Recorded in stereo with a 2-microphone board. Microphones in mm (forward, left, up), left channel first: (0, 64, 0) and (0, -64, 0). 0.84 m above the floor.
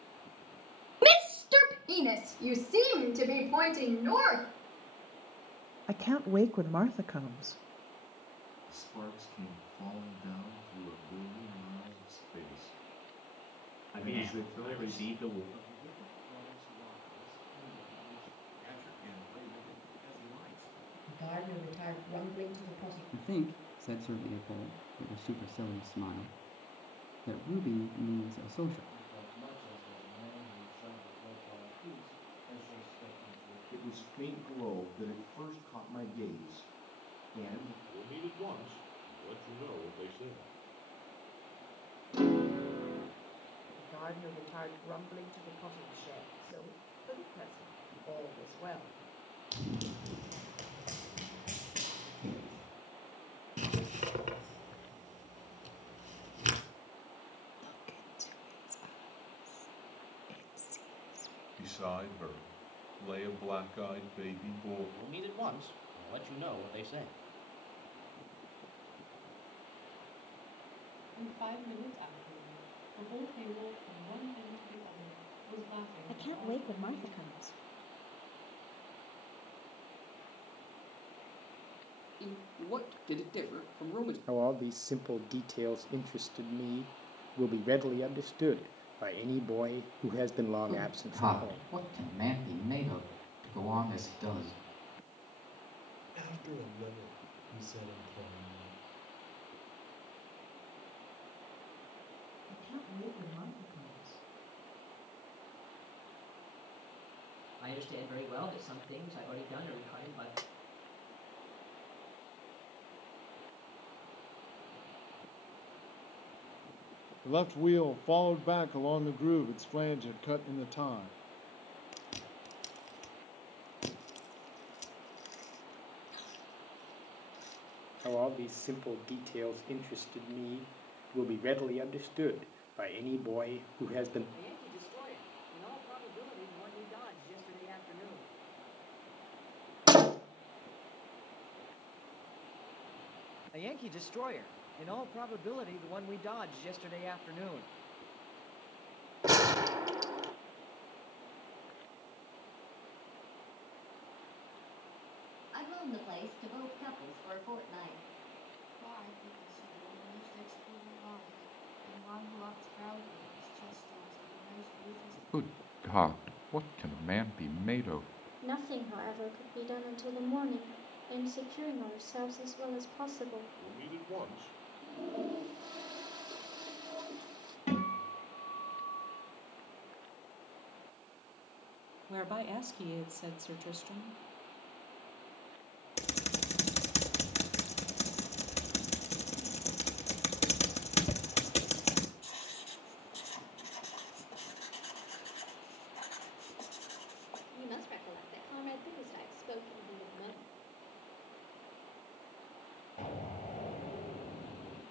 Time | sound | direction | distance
1.0 | a shout | 45° right (ahead or behind) | 0.5 m
5.9 | a woman speaking | 20° right (ahead or behind) | 0.6 m
8.7 | a man speaking | 25° left (ahead or behind) | 7 m
13.9 | a man speaking | 15° left (ahead or behind) | 7 m
15.5 | a man speaking | 35° right (ahead or behind) | 7 m
18.6 | a man speaking | 15° right (ahead or behind) | 6.5 m
21.1 | a woman speaking | 85° left | 6 m
23.1 | a man speaking | 50° left (ahead or behind) | 1.1 m
28.9 | a man speaking | 40° left (ahead or behind) | 6 m
33.7 | a man speaking | 25° left (ahead or behind) | 4.5 m
37.8 | a man speaking | 60° right (ahead or behind) | 2.5 m
42.1 | a piano | 35° right (ahead or behind) | 7 m
43.8 | a woman speaking | 15° left (ahead or behind) | 3.5 m
49.5 | running footsteps | 65° right (ahead or behind) | 2 m
53.6 | writing | 75° right (ahead or behind) | 2.5 m
57.6 | whispering | 60° left (ahead or behind) | 0.5 m
61.6 | a man speaking | 5° right (ahead or behind) | 3 m
65.0 | a man speaking | 70° right (ahead or behind) | 1.8 m
71.2 | a woman speaking | 65° right (ahead or behind) | 5 m
76.1 | a woman speaking | 50° left (ahead or behind) | 0.8 m
82.2 | a man speaking | 40° left (ahead or behind) | 2 m
84.3 | a man speaking | 30° right (ahead or behind) | 0.6 m
90.7 | a man speaking | 30° right (ahead or behind) | 8 m
96.1 | a man speaking | 80° right | 2 m
102.5 | a woman speaking | 25° right (ahead or behind) | 8 m
107.6 | a man speaking | 30° right (ahead or behind) | 7 m
110.4 | a snare drum | 25° right (ahead or behind) | 0.8 m
117.2 | a man speaking | 55° left (ahead or behind) | 0.5 m
121.9 | chewing | 65° left (ahead or behind) | 0.9 m
128.0 | a man speaking | 20° right (ahead or behind) | 1.4 m
134.3 | a woman speaking | 15° left (ahead or behind) | 2.5 m
139.9 | a door slam | 35° right (ahead or behind) | 0.9 m
143.5 | a woman speaking | 10° left (ahead or behind) | 0.8 m
149.2 | a gunshot | 25° right (ahead or behind) | 0.8 m
155.5 | a woman speaking | 30° right (ahead or behind) | 7 m
158.8 | a woman speaking | 5° left (ahead or behind) | 6 m
165.3 | a man speaking | 10° left (ahead or behind) | 0.7 m
168.4 | a woman speaking | 35° right (ahead or behind) | 2.5 m
173.5 | a man speaking | 60° right (ahead or behind) | 1.4 m
174.8 | a toilet flushing | 35° right (ahead or behind) | 0.9 m
177.7 | a guitar | 65° left (ahead or behind) | 6 m
182.1 | a woman speaking | 45° right (ahead or behind) | 1.8 m
186.0 | typing on a keyboard | 55° left (ahead or behind) | 1.1 m
192.2 | writing | 55° left (ahead or behind) | 1.3 m
197.5 | a woman speaking | 70° left (ahead or behind) | 2.5 m
203.0 | an explosion | 90° left | 2.5 m